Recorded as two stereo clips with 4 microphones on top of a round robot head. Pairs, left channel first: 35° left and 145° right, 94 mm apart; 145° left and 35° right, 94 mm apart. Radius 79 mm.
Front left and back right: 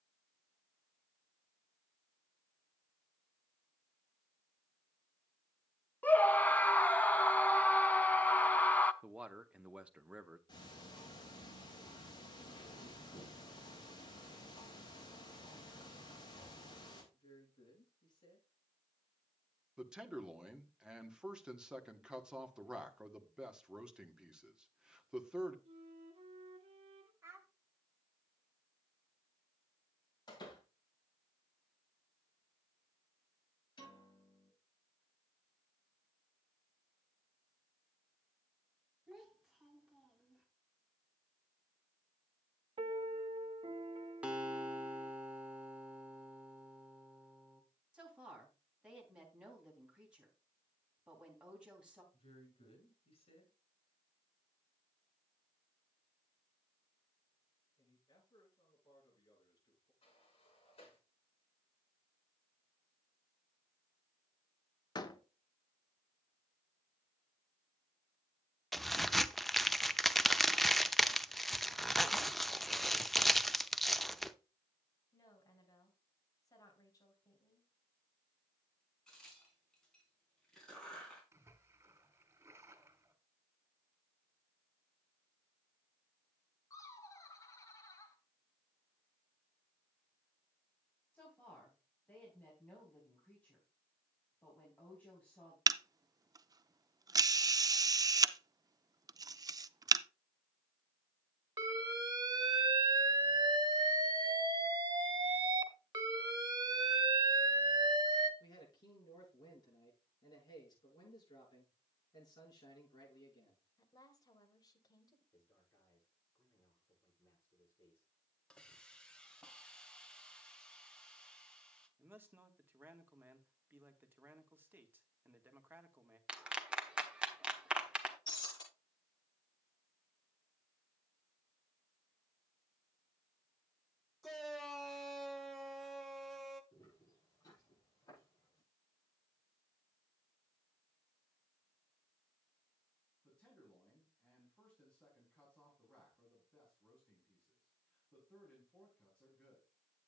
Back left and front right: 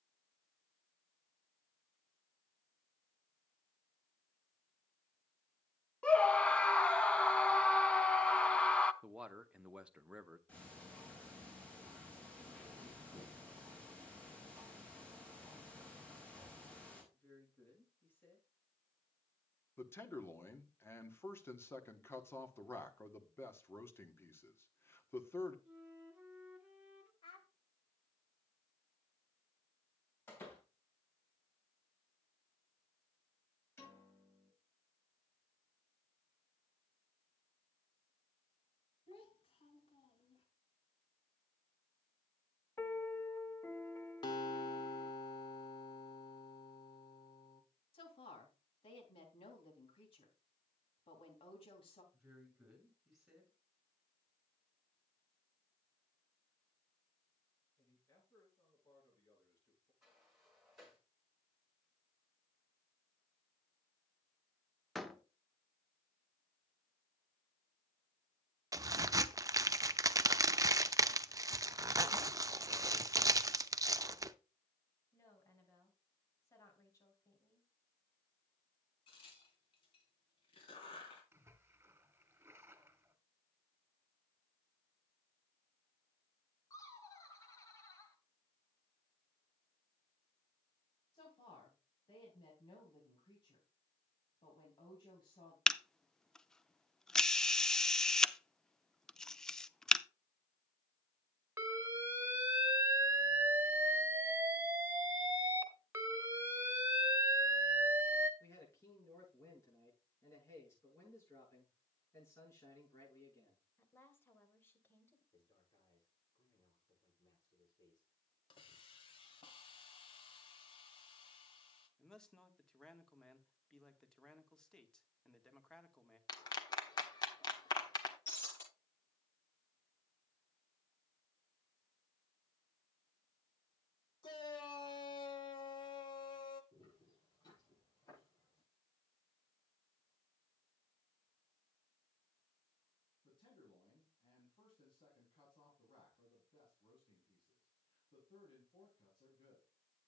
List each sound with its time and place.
6.0 s a scream: 85° left, 0.7 m
9.0 s a man speaking: 95° right, 0.7 m
10.5 s ticking: 70° left, 3.5 m
17.1 s a woman speaking: 75° left, 5.5 m
19.8 s a man speaking: 145° left, 1.3 m
25.6 s a flute: 115° right, 1.1 m
27.2 s a child speaking: 155° left, 2 m
30.3 s a door slam: 75° left, 4 m
33.8 s a piano: 75° left, 8.5 m
39.1 s a child speaking: 130° left, 3 m
42.8 s a piano: 155° right, 0.8 m
44.2 s a guitar: 145° left, 1.6 m
47.9 s a woman speaking: 135° left, 3 m
52.1 s a woman speaking: 45° left, 6 m
57.8 s a man speaking: 85° left, 8.5 m
60.0 s a sliding door: 50° left, 6.5 m
65.0 s a door slam: 55° left, 1.1 m
68.7 s a crack: 50° right, 0.6 m
75.1 s a woman speaking: 85° left, 4 m
79.1 s a crack: 120° left, 4.5 m
81.3 s a splash: 95° right, 2 m
86.7 s laughter: 90° left, 2.5 m
91.1 s a woman speaking: 110° left, 4 m
95.7 s a camera shutter: 135° right, 0.6 m
101.6 s an alarm: 100° right, 1.6 m
108.4 s a man speaking: 80° left, 8 m
113.8 s a woman speaking: 80° left, 2 m
115.3 s a man speaking: 100° left, 8.5 m
118.5 s a hiss: 115° left, 1.4 m
122.0 s a man speaking: 150° right, 1.4 m
126.3 s a clap: 140° left, 1.6 m
128.3 s breaking glass: 80° left, 8 m
134.2 s a shout: 125° left, 1.8 m
136.7 s footsteps: 100° left, 6 m; by 138.6 s 90° left, 8.5 m
143.2 s a man speaking: 115° left, 5 m